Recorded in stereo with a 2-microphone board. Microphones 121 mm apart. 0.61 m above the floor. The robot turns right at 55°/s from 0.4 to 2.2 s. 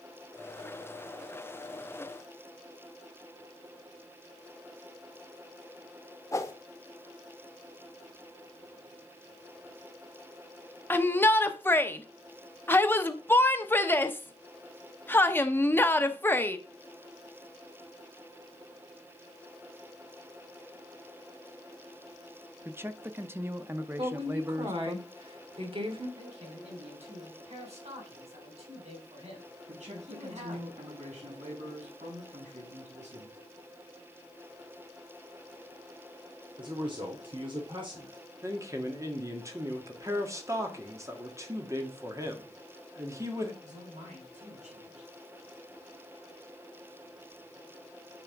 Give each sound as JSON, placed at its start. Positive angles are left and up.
{"t": 6.3, "sound": "a whoosh", "side_deg": 25, "distance_m": 0.8}
{"t": 10.9, "sound": "a shout", "side_deg": 15, "distance_m": 0.7}
{"t": 22.6, "sound": "a man speaking", "side_deg": -20, "distance_m": 0.5}
{"t": 24.0, "sound": "a woman speaking", "side_deg": -45, "distance_m": 1.7}
{"t": 26.2, "sound": "a man speaking", "side_deg": -60, "distance_m": 4.0}
{"t": 29.7, "sound": "a man speaking", "side_deg": -75, "distance_m": 5.5}
{"t": 36.6, "sound": "a man speaking", "side_deg": -45, "distance_m": 1.4}
{"t": 38.4, "sound": "a man speaking", "side_deg": -25, "distance_m": 1.4}
{"t": 43.6, "sound": "a man speaking", "side_deg": -75, "distance_m": 5.0}